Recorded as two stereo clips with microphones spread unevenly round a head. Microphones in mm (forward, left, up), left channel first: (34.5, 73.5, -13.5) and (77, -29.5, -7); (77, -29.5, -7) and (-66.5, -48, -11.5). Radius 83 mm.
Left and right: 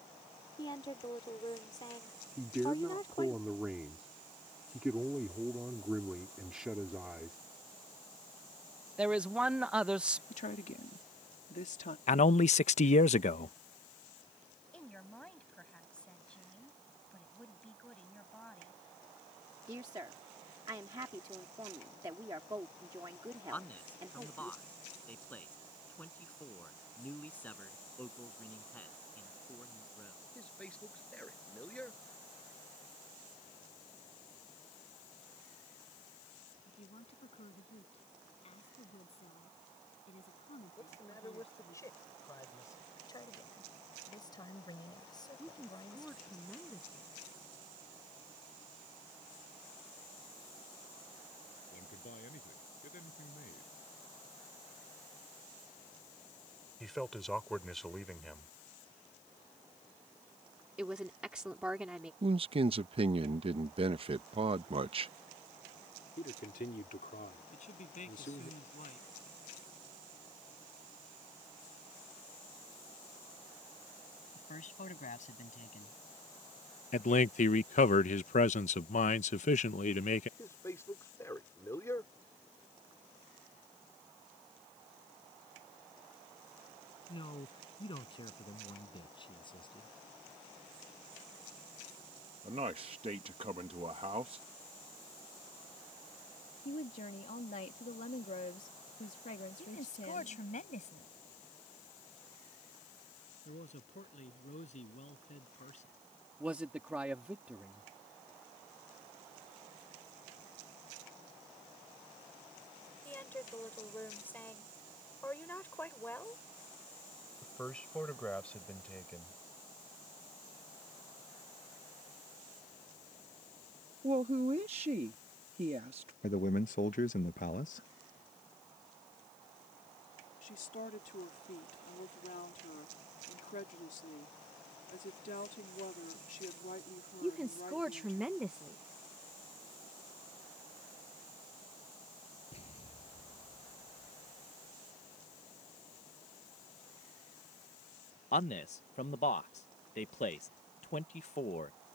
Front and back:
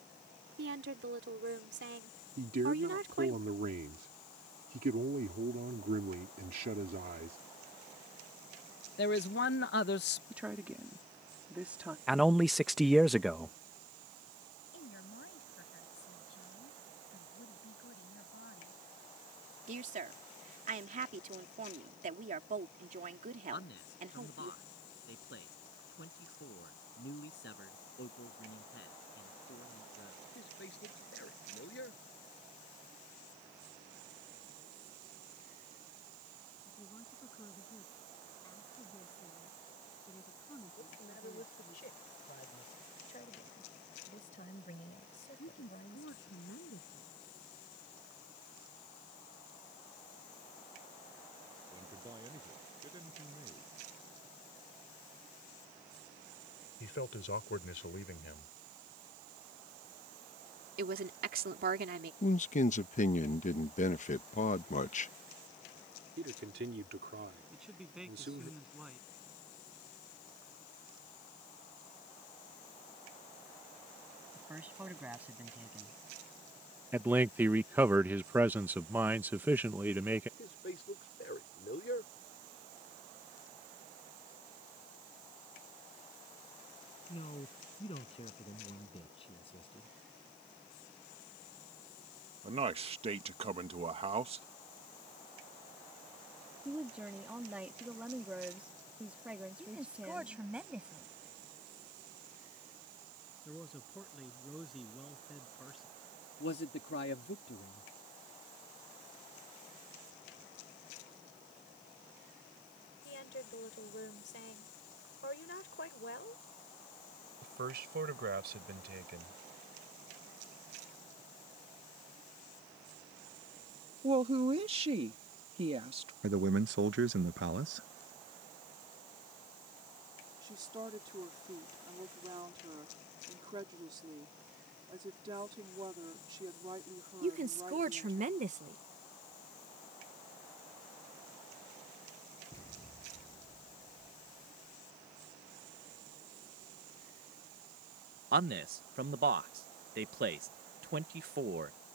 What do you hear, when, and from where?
0.6 s a woman speaking: straight behind
2.4 s a man speaking: 150° right
9.0 s a man speaking: 15° left
10.3 s a woman speaking: 105° left
12.1 s a man speaking: 100° left
14.7 s a woman speaking: 30° left
19.7 s a woman speaking: 140° right
23.5 s a man speaking: 35° left
30.4 s a man speaking: 30° left
36.6 s a woman speaking: 80° left
40.8 s a man speaking: 50° left
43.0 s a woman speaking: 60° left
45.4 s a woman speaking: 25° left
51.7 s a man speaking: 120° left
56.8 s a man speaking: 25° left
60.8 s a woman speaking: 150° right
62.2 s a man speaking: 30° right
66.2 s a man speaking: 155° left
67.5 s a man speaking: 100° left
74.3 s a man speaking: 105° left
76.9 s a man speaking: 110° left
80.4 s a man speaking: 45° left
87.1 s a man speaking: 70° left
92.4 s a man speaking: 125° right
96.7 s a woman speaking: 105° left
99.6 s a woman speaking: 105° left
103.5 s a man speaking: 100° left
106.4 s a man speaking: 10° left
113.0 s a woman speaking: 40° left
117.4 s a man speaking: 165° right
124.0 s a woman speaking: 125° right
126.2 s a man speaking: 160° left
130.4 s a woman speaking: 120° left
137.2 s a woman speaking: 155° right
142.5 s an explosion: 80° left
148.3 s a man speaking: 155° left